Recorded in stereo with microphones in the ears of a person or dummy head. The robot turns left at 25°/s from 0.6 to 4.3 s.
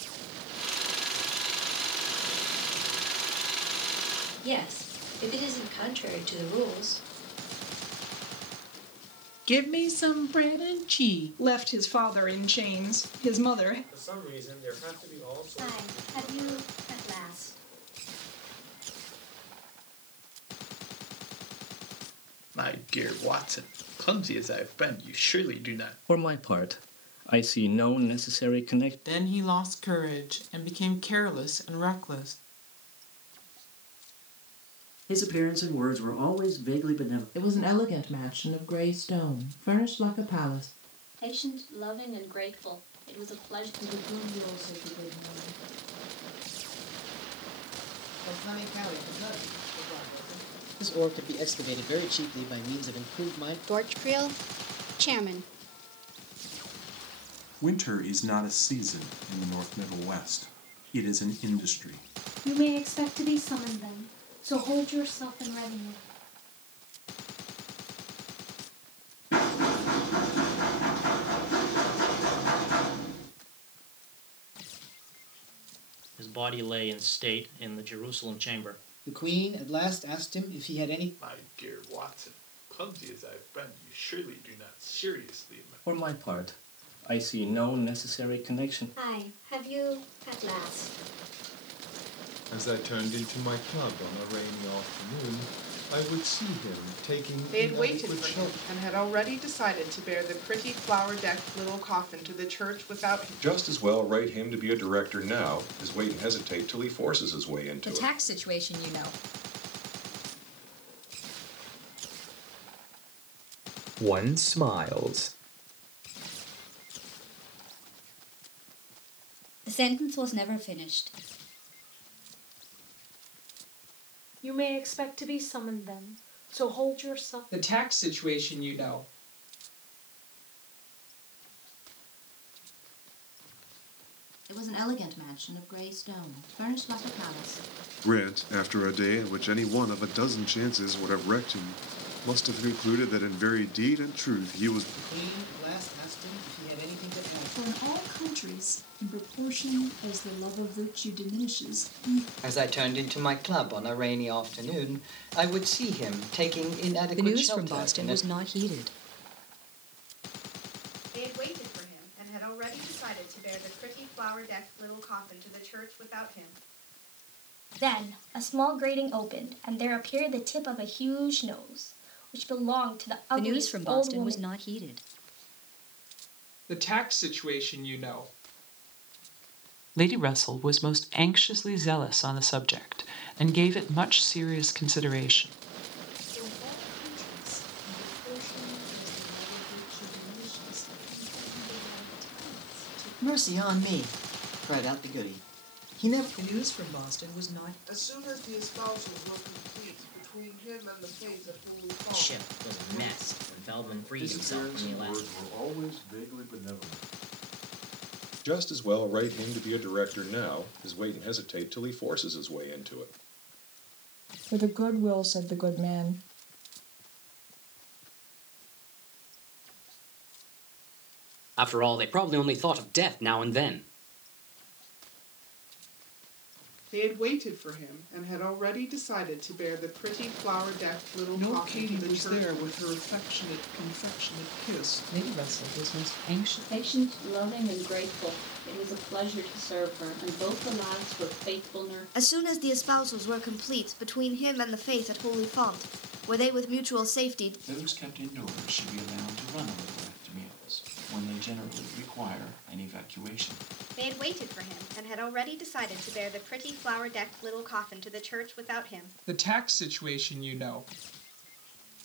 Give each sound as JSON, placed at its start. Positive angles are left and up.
{"t": 4.4, "sound": "a woman speaking", "side_deg": 35, "distance_m": 6.5}
{"t": 9.5, "sound": "a woman speaking", "side_deg": 55, "distance_m": 0.9}
{"t": 11.4, "sound": "a woman speaking", "side_deg": 60, "distance_m": 1.1}
{"t": 13.9, "sound": "a man speaking", "side_deg": 15, "distance_m": 5.5}
{"t": 15.6, "sound": "a woman speaking", "side_deg": 20, "distance_m": 6.0}
{"t": 22.6, "sound": "a man speaking", "side_deg": 60, "distance_m": 1.2}
{"t": 26.1, "sound": "a man speaking", "side_deg": 70, "distance_m": 0.5}
{"t": 29.1, "sound": "a woman speaking", "side_deg": 75, "distance_m": 1.0}
{"t": 35.1, "sound": "a man speaking", "side_deg": 75, "distance_m": 2.0}
{"t": 37.4, "sound": "a woman speaking", "side_deg": 70, "distance_m": 1.0}
{"t": 41.2, "sound": "a woman speaking", "side_deg": 35, "distance_m": 7.5}
{"t": 43.8, "sound": "a woman speaking", "side_deg": 75, "distance_m": 2.0}
{"t": 48.2, "sound": "a man speaking", "side_deg": 75, "distance_m": 6.0}
{"t": 50.8, "sound": "a man speaking", "side_deg": 25, "distance_m": 0.9}
{"t": 53.7, "sound": "a woman speaking", "side_deg": -35, "distance_m": 0.6}
{"t": 57.6, "sound": "a man speaking", "side_deg": 70, "distance_m": 0.9}
{"t": 62.5, "sound": "a woman speaking", "side_deg": 15, "distance_m": 3.0}
{"t": 69.3, "sound": "knocking", "side_deg": 65, "distance_m": 4.0}
{"t": 76.2, "sound": "a man speaking", "side_deg": -10, "distance_m": 1.2}
{"t": 79.1, "sound": "a man speaking", "side_deg": 30, "distance_m": 1.7}
{"t": 81.2, "sound": "a man speaking", "side_deg": 15, "distance_m": 5.0}
{"t": 85.9, "sound": "a man speaking", "side_deg": 20, "distance_m": 1.7}
{"t": 89.0, "sound": "a woman speaking", "side_deg": 45, "distance_m": 6.0}
{"t": 92.5, "sound": "a man speaking", "side_deg": 70, "distance_m": 1.3}
{"t": 97.5, "sound": "a woman speaking", "side_deg": 0, "distance_m": 2.5}
{"t": 103.4, "sound": "a man speaking", "side_deg": -10, "distance_m": 2.5}
{"t": 107.8, "sound": "a woman speaking", "side_deg": 70, "distance_m": 1.0}
{"t": 114.0, "sound": "a man speaking", "side_deg": -15, "distance_m": 0.6}
{"t": 119.7, "sound": "a woman speaking", "side_deg": 40, "distance_m": 1.6}
{"t": 124.4, "sound": "a woman speaking", "side_deg": 10, "distance_m": 3.0}
{"t": 127.5, "sound": "a woman speaking", "side_deg": 60, "distance_m": 6.0}
{"t": 134.5, "sound": "a woman speaking", "side_deg": 80, "distance_m": 2.0}
{"t": 138.0, "sound": "a man speaking", "side_deg": 65, "distance_m": 0.6}
{"t": 144.9, "sound": "a man speaking", "side_deg": 60, "distance_m": 2.5}
{"t": 147.6, "sound": "a woman speaking", "side_deg": 75, "distance_m": 2.0}
{"t": 152.4, "sound": "a man speaking", "side_deg": 0, "distance_m": 2.5}
{"t": 157.2, "sound": "a woman speaking", "side_deg": -30, "distance_m": 0.7}
{"t": 161.1, "sound": "a woman speaking", "side_deg": 60, "distance_m": 5.0}
{"t": 167.8, "sound": "a woman speaking", "side_deg": -20, "distance_m": 2.0}
{"t": 173.4, "sound": "a woman speaking", "side_deg": 0, "distance_m": 0.7}
{"t": 176.7, "sound": "a woman speaking", "side_deg": 5, "distance_m": 2.5}
{"t": 180.0, "sound": "a woman speaking", "side_deg": 5, "distance_m": 0.7}
{"t": 186.3, "sound": "a woman speaking", "side_deg": 70, "distance_m": 6.5}
{"t": 193.2, "sound": "a man speaking", "side_deg": 25, "distance_m": 1.7}
{"t": 196.4, "sound": "a woman speaking", "side_deg": 60, "distance_m": 2.5}
{"t": 197.9, "sound": "a woman speaking", "side_deg": 75, "distance_m": 5.5}
{"t": 202.1, "sound": "a man speaking", "side_deg": 60, "distance_m": 1.8}
{"t": 204.2, "sound": "a man speaking", "side_deg": 30, "distance_m": 6.5}
{"t": 208.4, "sound": "a man speaking", "side_deg": 25, "distance_m": 1.1}
{"t": 214.5, "sound": "a woman speaking", "side_deg": -40, "distance_m": 1.0}
{"t": 221.6, "sound": "a man speaking", "side_deg": -10, "distance_m": 1.0}
{"t": 226.9, "sound": "a woman speaking", "side_deg": 40, "distance_m": 2.5}
{"t": 231.3, "sound": "a woman speaking", "side_deg": 55, "distance_m": 1.4}
{"t": 235.1, "sound": "a woman speaking", "side_deg": -40, "distance_m": 0.9}
{"t": 236.7, "sound": "a woman speaking", "side_deg": 30, "distance_m": 3.5}
{"t": 242.2, "sound": "a woman speaking", "side_deg": 80, "distance_m": 0.8}
{"t": 247.7, "sound": "a man speaking", "side_deg": -10, "distance_m": 3.5}
{"t": 254.0, "sound": "a woman speaking", "side_deg": 5, "distance_m": 1.6}
{"t": 259.3, "sound": "a woman speaking", "side_deg": -30, "distance_m": 1.5}